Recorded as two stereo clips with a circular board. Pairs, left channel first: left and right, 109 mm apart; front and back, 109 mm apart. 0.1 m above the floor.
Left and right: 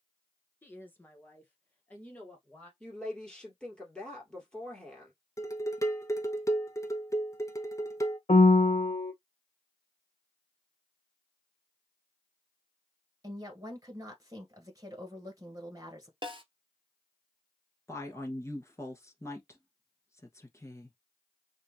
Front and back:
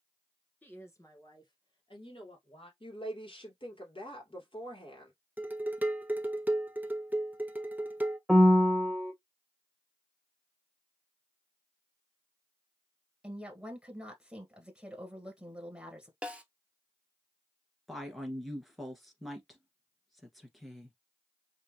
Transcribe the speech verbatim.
She is my wife. And you know what? Why? You ladies should think of that beforehand. And yet one could not think of the kid overlooking little matters. Fie on you, false knight, said Sir Kay.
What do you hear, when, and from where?
0.6 s a woman speaking: 50° left, 1.2 m; by 2.7 s 10° left, 2.5 m
2.8 s a woman speaking: 10° left, 2.5 m
5.4 s dishes clattering: 120° left, 0.9 m
8.3 s a piano: 90° left, 0.5 m
13.2 s a woman speaking: 105° right, 1.4 m
16.2 s a snare drum: 105° right, 0.8 m
17.9 s a woman speaking: 90° left, 1.3 m